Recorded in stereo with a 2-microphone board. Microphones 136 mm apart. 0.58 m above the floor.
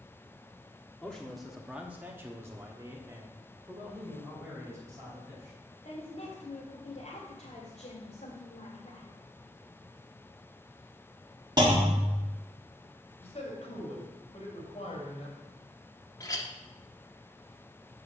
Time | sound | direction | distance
1.0 | a man speaking | 5° left (ahead or behind) | 1.2 m
5.8 | a woman speaking | 60° left (ahead or behind) | 2.5 m
11.6 | a clunk | 30° right (ahead or behind) | 1.4 m
13.2 | a man speaking | 55° left (ahead or behind) | 2.5 m
16.2 | a clink | 25° left (ahead or behind) | 0.8 m